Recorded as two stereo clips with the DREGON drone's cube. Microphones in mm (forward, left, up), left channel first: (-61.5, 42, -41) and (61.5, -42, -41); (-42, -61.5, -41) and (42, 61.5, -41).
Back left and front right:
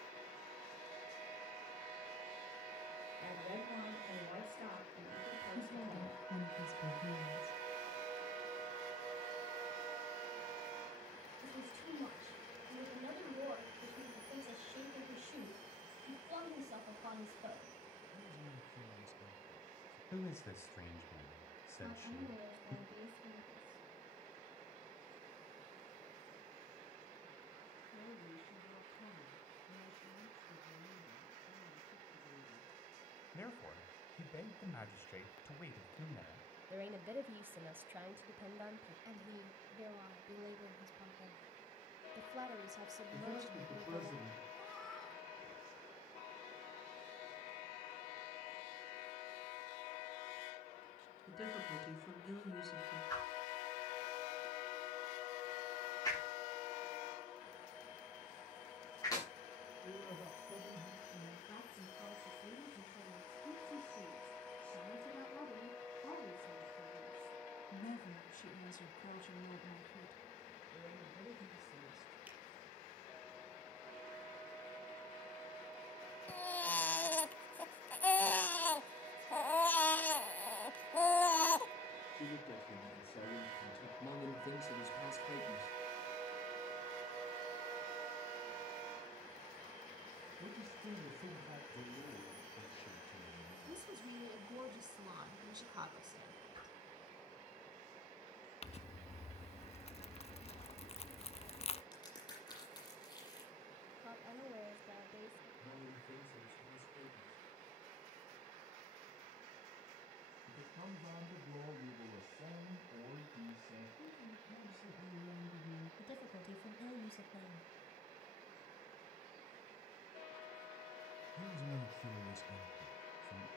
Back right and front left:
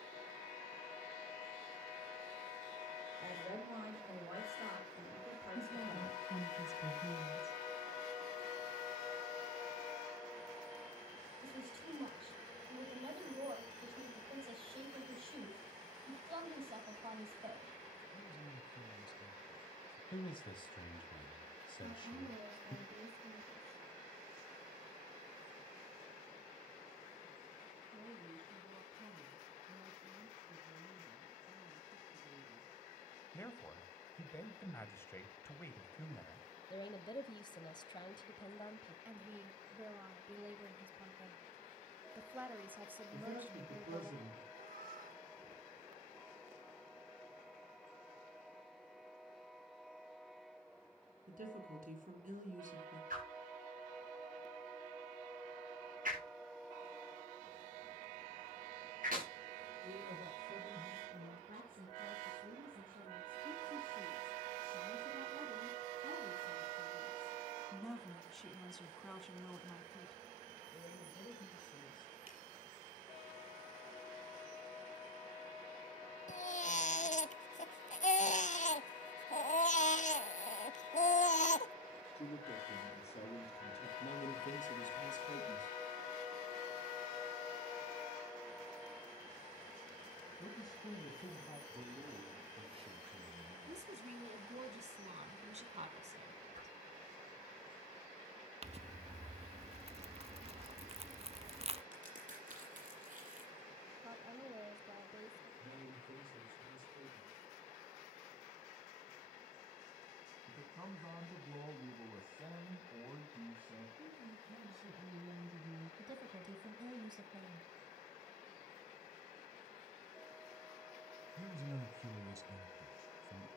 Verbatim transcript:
Add one pound and one stock from equal parts of one teaspoon. This was too much, and with another roar which made the princess shake in her shoes, he flung himself upon his foe. Who is this strange one? Said she. Therefore, he begged the magistrate to wait a few minutes. There ain't a bit of use in us trying to depend on people. And he, thereon, belaboring his punishment. The flatteries have submerged me in the The difficulty from new music. Never, she answered, crouching low at my feet. There ain't a bit of use. She looked at him in silent contempt, among the things of his past greatness. What is true the thing about the Lord of Chateau? This is really a gorgeous salon in Chicago, sir. Caught unawares by a base of among the things of his past greatness. If it comes on to blow, we will ascend or descend. The difficulty from ill use of name. Here is another curious anecdote from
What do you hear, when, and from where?
3.2 s a woman speaking: 10° right, 5.5 m
5.5 s a woman speaking: 175° left, 2 m
11.4 s a woman speaking: 5° left, 9 m
18.1 s a man speaking: 90° right, 1.1 m
20.1 s a man speaking: 155° right, 1.2 m
21.8 s a woman speaking: 20° left, 3 m
27.9 s a woman speaking: 105° left, 2.5 m
33.3 s a man speaking: 170° right, 1.3 m
36.7 s a woman speaking: 100° right, 1.0 m
39.0 s a woman speaking: 10° right, 1.0 m
43.1 s a man speaking: 50° left, 4.5 m
44.5 s a cat meowing: 60° left, 1.4 m
51.3 s a woman speaking: 55° left, 3 m
53.1 s a whoosh: 80° left, 9.5 m
59.8 s a man speaking: 70° left, 9 m
61.5 s a woman speaking: 70° left, 4 m
67.7 s a woman speaking: 150° left, 2 m
70.7 s a woman speaking: 120° right, 1.6 m
72.3 s a finger snap: 45° left, 5 m
76.3 s a baby crying: 140° right, 0.5 m
82.2 s a man speaking: 165° right, 3.5 m
84.0 s a man speaking: 145° right, 3 m
90.4 s a man speaking: 65° right, 2.5 m
91.7 s a man speaking: 100° left, 3 m
93.7 s a woman speaking: 25° left, 2.0 m
96.5 s a whoosh: 25° left, 5.5 m
98.6 s crumpling: 100° left, 0.7 m
101.9 s a crack: 85° left, 6 m
104.0 s a woman speaking: 25° left, 1.0 m
105.6 s a man speaking: 70° left, 6 m
110.5 s a man speaking: 20° right, 2.0 m
114.0 s a woman speaking: 100° left, 9 m
116.0 s a woman speaking: 110° left, 1.9 m
121.4 s a man speaking: 100° left, 1.0 m